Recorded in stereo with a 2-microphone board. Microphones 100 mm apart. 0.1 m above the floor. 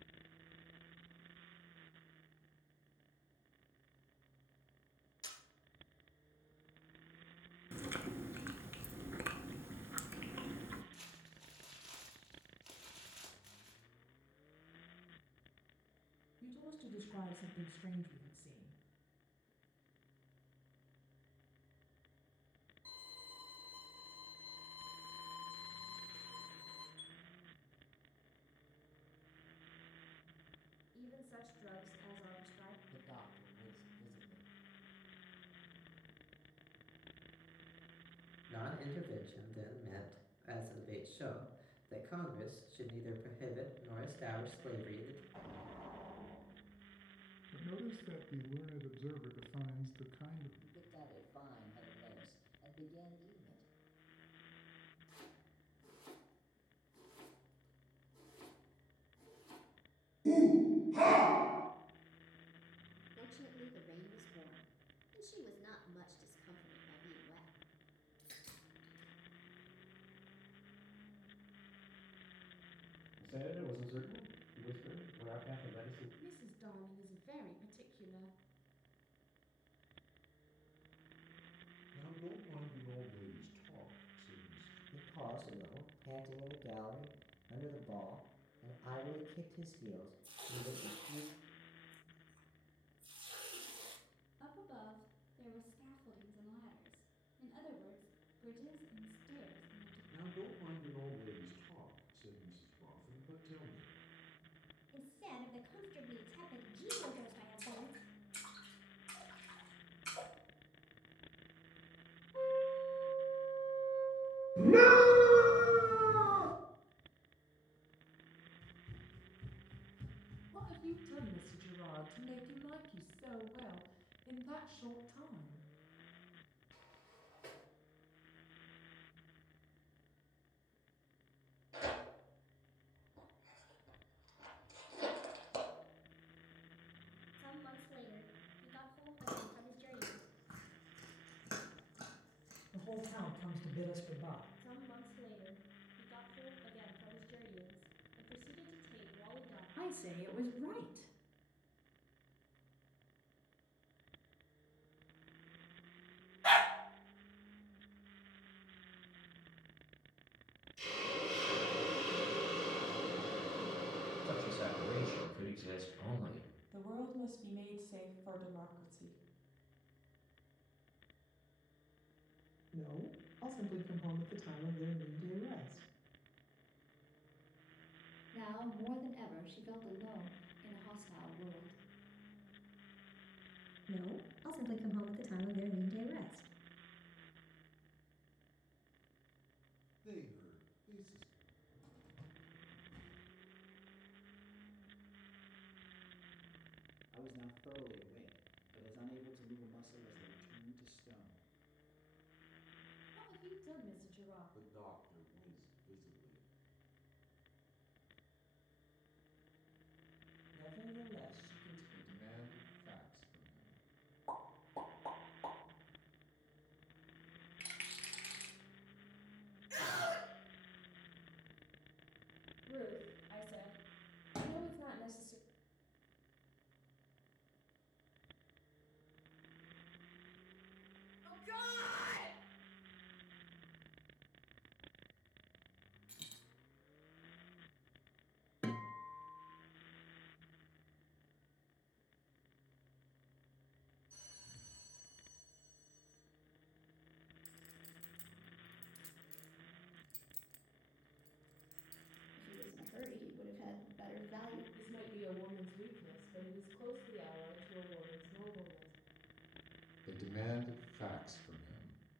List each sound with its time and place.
5.2 s a camera shutter: 35° left (ahead or behind), 1.8 m
7.7 s chewing: 25° right (ahead or behind), 0.5 m
10.9 s crumpling: 5° right (ahead or behind), 1.9 m
16.4 s a woman speaking: 20° left (ahead or behind), 1.2 m
22.9 s a violin: 20° right (ahead or behind), 1.0 m
27.0 s a chime: 50° right (ahead or behind), 1.6 m
30.9 s a woman speaking: 5° right (ahead or behind), 1.4 m
32.9 s a man speaking: 40° left (ahead or behind), 1.9 m
38.5 s a man speaking: 15° right (ahead or behind), 2.0 m
45.3 s an explosion: centre (ahead or behind), 4.5 m
47.5 s a man speaking: 15° right (ahead or behind), 1.1 m
50.6 s a man speaking: 15° left (ahead or behind), 4 m
55.1 s chopping: centre (ahead or behind), 4 m
60.2 s a shout: centre (ahead or behind), 1.3 m
63.2 s a woman speaking: 30° left (ahead or behind), 1.5 m
68.2 s a crack: 10° left (ahead or behind), 3 m
73.2 s a man speaking: 10° left (ahead or behind), 3 m
76.2 s a woman speaking: 10° left (ahead or behind), 1.2 m
81.9 s a man speaking: 25° right (ahead or behind), 2.5 m
84.9 s a man speaking: 30° right (ahead or behind), 3 m
90.2 s tearing paper: 55° right (ahead or behind), 1.1 m
94.4 s a woman speaking: 5° right (ahead or behind), 4 m
100.1 s a man speaking: 5° right (ahead or behind), 2.5 m
104.9 s a woman speaking: 10° right (ahead or behind), 2.0 m
106.9 s a splash: centre (ahead or behind), 4 m
112.3 s a trumpet: 65° left (ahead or behind), 1.3 m
114.6 s a scream: 10° right (ahead or behind), 2 m
118.6 s running footsteps: 40° left (ahead or behind), 2 m; by 121.5 s centre (ahead or behind), 3.5 m
120.5 s a woman speaking: 5° right (ahead or behind), 4 m
126.7 s a sliding door: 15° left (ahead or behind), 4.5 m
131.7 s tearing paper: 35° right (ahead or behind), 2 m
137.4 s a woman speaking: 15° left (ahead or behind), 1.2 m
139.2 s chewing: 30° right (ahead or behind), 2.5 m
142.7 s a man speaking: 30° left (ahead or behind), 2 m
144.6 s a woman speaking: 25° left (ahead or behind), 1.5 m
149.8 s a woman speaking: 20° right (ahead or behind), 1.5 m
156.4 s a dog barking: 10° left (ahead or behind), 2 m
160.8 s a hiss: centre (ahead or behind), 2.5 m
164.2 s a man speaking: 5° left (ahead or behind), 4 m
166.7 s a woman speaking: 20° right (ahead or behind), 3.5 m
172.7 s a woman speaking: 10° left (ahead or behind), 4.5 m
178.3 s a woman speaking: 10° right (ahead or behind), 1.8 m
183.9 s a woman speaking: 5° left (ahead or behind), 1.2 m
190.0 s a man speaking: 15° right (ahead or behind), 2.5 m
191.3 s a cupboard door: 10° left (ahead or behind), 3 m
197.1 s a man speaking: 10° right (ahead or behind), 1.8 m
203.2 s a woman speaking: 10° left (ahead or behind), 3 m
204.5 s a man speaking: 15° left (ahead or behind), 4 m
210.5 s a woman speaking: 25° right (ahead or behind), 3 m
211.9 s a man speaking: 15° left (ahead or behind), 1.4 m
214.3 s a pop: 20° left (ahead or behind), 4.5 m
217.6 s a rattle: 20° right (ahead or behind), 1.2 m
219.7 s a scream: 25° right (ahead or behind), 1.9 m
222.7 s a woman speaking: 45° left (ahead or behind), 1.7 m
224.3 s a thud: 10° right (ahead or behind), 2 m
231.2 s a shout: 25° left (ahead or behind), 1.2 m
236.1 s a dropped coin: 10° right (ahead or behind), 1.4 m
238.6 s a guitar: 20° left (ahead or behind), 0.7 m
244.1 s a bell: 20° left (ahead or behind), 3.5 m
247.4 s a clink: 40° right (ahead or behind), 0.9 m
252.4 s a woman speaking: 20° right (ahead or behind), 1.6 m
254.8 s a woman speaking: 20° right (ahead or behind), 2.0 m
260.1 s a man speaking: 40° left (ahead or behind), 1.6 m